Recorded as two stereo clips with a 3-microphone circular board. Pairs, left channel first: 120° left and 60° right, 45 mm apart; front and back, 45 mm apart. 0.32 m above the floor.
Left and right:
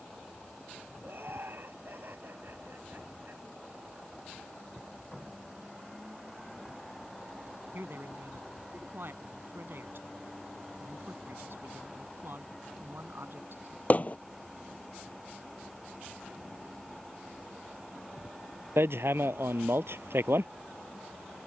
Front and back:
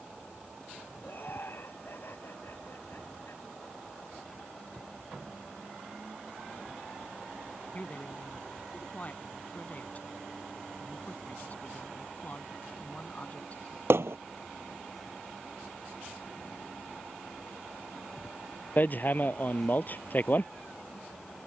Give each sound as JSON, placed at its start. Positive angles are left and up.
{"t": 1.0, "sound": "laughter", "azimuth_deg": -35}
{"t": 7.7, "sound": "a man speaking", "azimuth_deg": -45}
{"t": 13.9, "sound": "hammering", "azimuth_deg": 170}
{"t": 18.8, "sound": "hammering", "azimuth_deg": -45}